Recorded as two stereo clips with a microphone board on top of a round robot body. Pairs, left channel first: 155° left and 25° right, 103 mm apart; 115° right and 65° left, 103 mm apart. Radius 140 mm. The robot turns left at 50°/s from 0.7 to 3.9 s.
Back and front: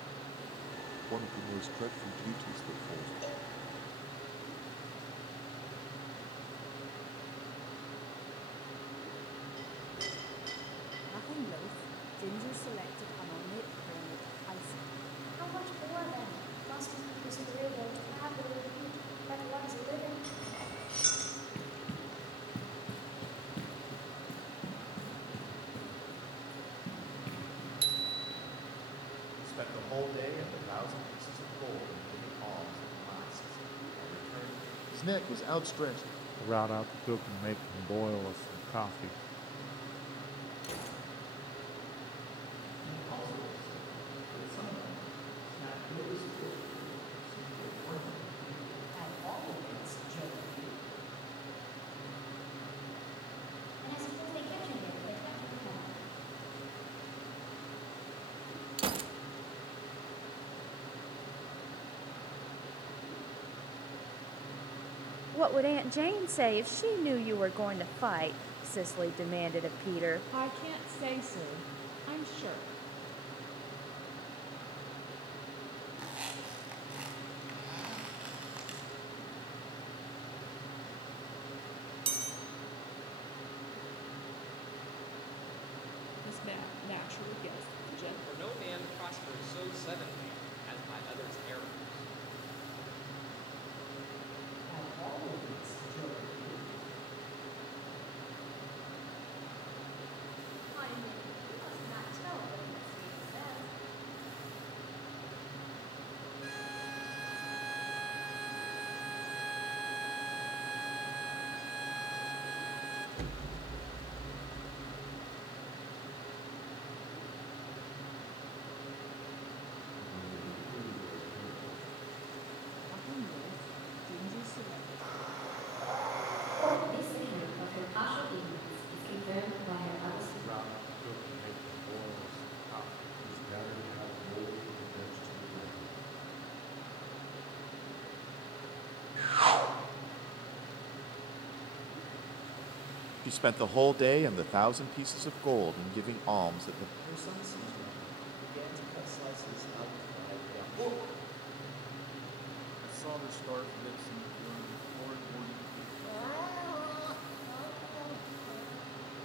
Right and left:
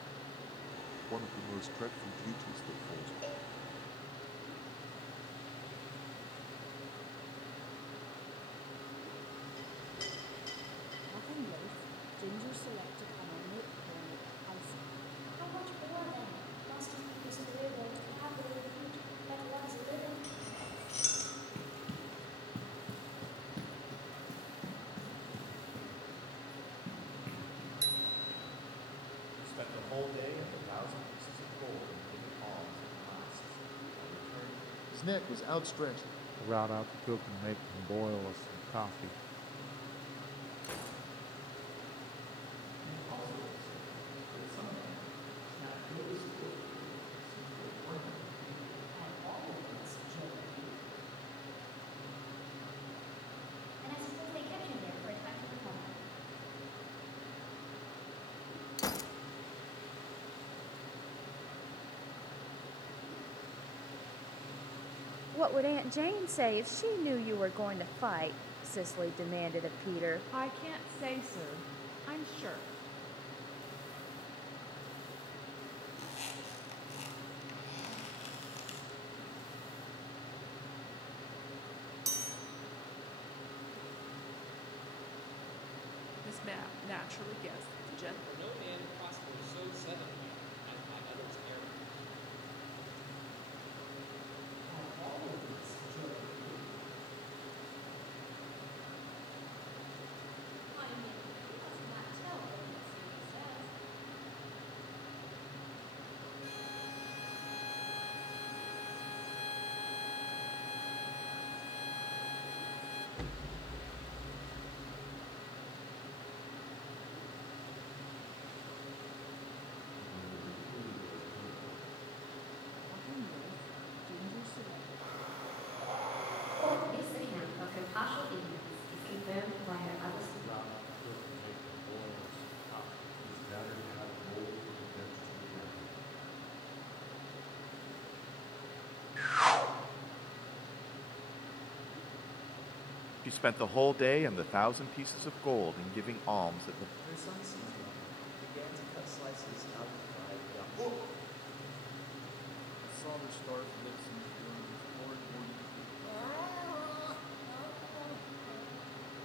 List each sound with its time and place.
1.1 s a man speaking: 5° left, 0.7 m; by 3.1 s 95° right, 0.7 m
3.2 s a cowbell: 175° left, 1.7 m; by 3.5 s 160° left, 1.7 m
9.6 s a clink: 70° right, 9 m
11.1 s a woman speaking: 90° left, 1.5 m
15.4 s a woman speaking: 40° left, 5.5 m
20.2 s cutlery clinking: 125° right, 4.5 m
21.6 s running footsteps: 60° left, 1.0 m; by 28.7 s 130° left, 8 m
27.8 s a bicycle bell: 10° left, 2 m
29.4 s a man speaking: 30° left, 4.5 m
34.9 s a man speaking: 155° right, 1.0 m
36.4 s a man speaking: 110° left, 0.6 m
40.6 s a gunshot: 175° left, 3 m
42.8 s a man speaking: 115° left, 6.5 m
48.9 s a man speaking: 70° left, 6.5 m
53.8 s a woman speaking: 145° left, 8 m
58.8 s a gunshot: 55° right, 0.8 m
65.3 s a woman speaking: 25° left, 0.7 m
70.3 s a woman speaking: 10° right, 1.2 m
75.9 s a squeak: 100° right, 2.5 m
82.1 s a chime: 10° left, 3.5 m
86.2 s a woman speaking: 155° left, 1.7 m
88.3 s a man speaking: 75° left, 3 m
94.7 s a man speaking: 95° left, 6 m
100.6 s a woman speaking: 35° left, 6 m
106.4 s a violin: 110° right, 1.7 m
113.2 s an explosion: 15° right, 0.9 m
120.0 s a man speaking: 125° right, 7.5 m
122.9 s a woman speaking: 40° left, 1.8 m
125.0 s breathing: 40° left, 3 m
126.9 s a woman speaking: 15° right, 6 m
130.4 s a man speaking: 75° right, 3 m
133.2 s a man speaking: 45° right, 5 m
139.2 s a whoosh: 20° right, 1.9 m
143.2 s a man speaking: 40° right, 0.6 m
147.0 s a man speaking: 50° right, 4 m
150.8 s a shout: 10° left, 4.5 m
152.8 s a man speaking: 70° right, 1.7 m
156.0 s crying: 155° right, 1.9 m